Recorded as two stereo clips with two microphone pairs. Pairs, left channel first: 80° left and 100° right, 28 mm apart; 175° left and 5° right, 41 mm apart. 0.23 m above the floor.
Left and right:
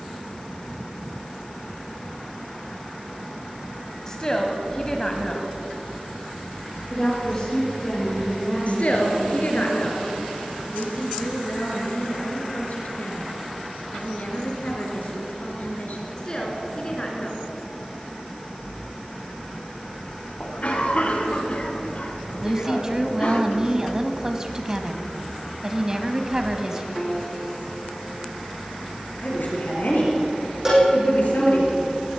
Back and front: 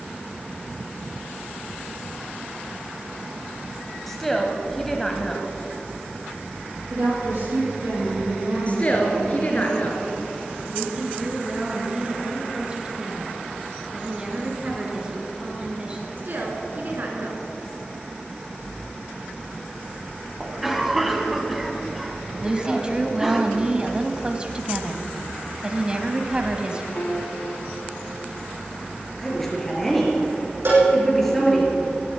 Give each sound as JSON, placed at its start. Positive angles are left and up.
{"t": 4.1, "sound": "a woman speaking", "azimuth_deg": 100, "distance_m": 1.4}
{"t": 6.9, "sound": "a woman speaking", "azimuth_deg": 5, "distance_m": 7.5}
{"t": 8.7, "sound": "a woman speaking", "azimuth_deg": 120, "distance_m": 3.0}
{"t": 10.7, "sound": "a woman speaking", "azimuth_deg": 60, "distance_m": 3.0}
{"t": 16.2, "sound": "a woman speaking", "azimuth_deg": 25, "distance_m": 3.5}
{"t": 20.4, "sound": "a cough", "azimuth_deg": 75, "distance_m": 2.0}
{"t": 22.4, "sound": "a woman speaking", "azimuth_deg": -55, "distance_m": 1.1}
{"t": 26.9, "sound": "a piano", "azimuth_deg": 155, "distance_m": 2.0}
{"t": 29.2, "sound": "a woman speaking", "azimuth_deg": 90, "distance_m": 5.0}
{"t": 30.6, "sound": "a cowbell", "azimuth_deg": -30, "distance_m": 6.5}